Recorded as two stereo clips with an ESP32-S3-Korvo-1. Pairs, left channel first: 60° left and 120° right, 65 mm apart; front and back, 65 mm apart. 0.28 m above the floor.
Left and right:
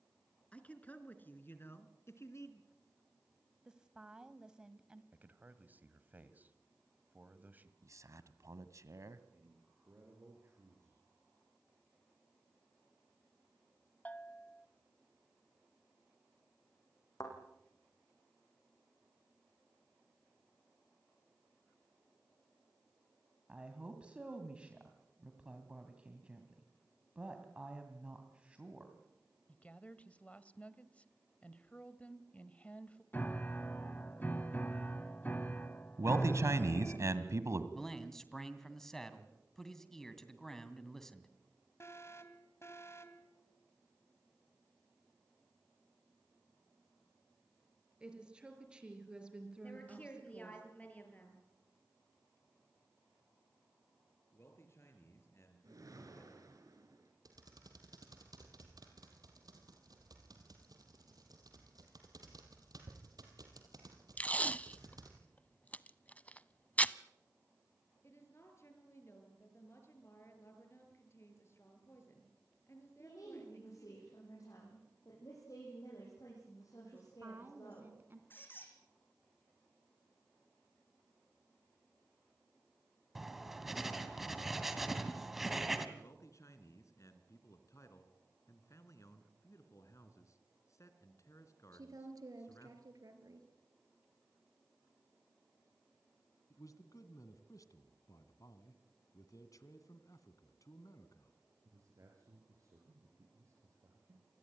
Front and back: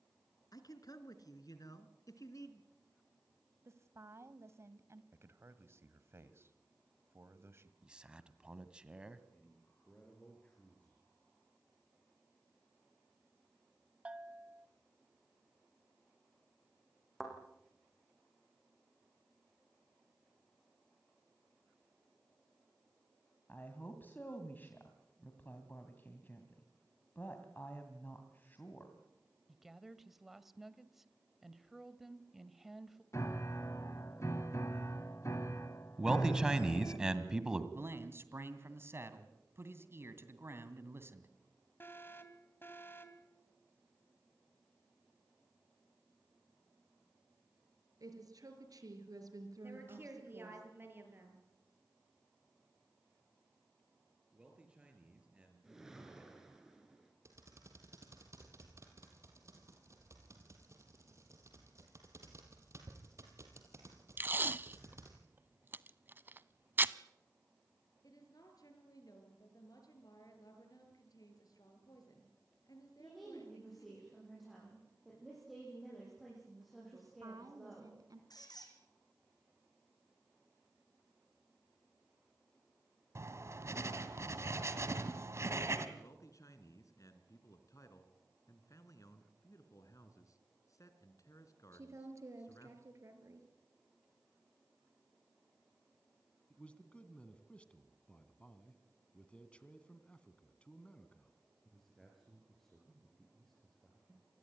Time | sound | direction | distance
0.5 | a man speaking | 10° right | 3 m
3.6 | a woman speaking | 165° left | 1.3 m
5.1 | a man speaking | 170° right | 1.7 m
7.8 | a man speaking | 110° right | 1.6 m
9.3 | a man speaking | 70° right | 5.5 m
14.1 | a bell | 115° left | 1.3 m
17.2 | a thud | 90° left | 5.5 m
23.5 | a woman speaking | 55° right | 2.5 m
29.5 | a woman speaking | 100° left | 1.4 m
33.1 | a piano | 5° left | 1.6 m
36.0 | a man speaking | 105° right | 2 m
37.7 | a man speaking | 140° left | 2.5 m
41.8 | an alarm | 40° left | 2.5 m
48.0 | a woman speaking | 165° left | 5.5 m
49.6 | a woman speaking | 125° left | 7 m
54.3 | a man speaking | 105° left | 5 m
55.6 | a whoosh | 100° right | 4 m
57.2 | typing on a keyboard | 135° right | 4 m
64.2 | tape being pulled | 125° left | 0.6 m
68.0 | a woman speaking | 15° left | 6 m
73.0 | a woman speaking | 90° left | 9 m
76.9 | a woman speaking | 175° right | 3 m
78.3 | a squeak | straight ahead | 4 m
83.2 | writing | 155° left | 2.5 m
86.0 | a man speaking | 25° left | 3 m
91.7 | a woman speaking | 140° right | 4.5 m
96.5 | a man speaking | 70° left | 2 m
101.7 | a man speaking | 85° right | 5 m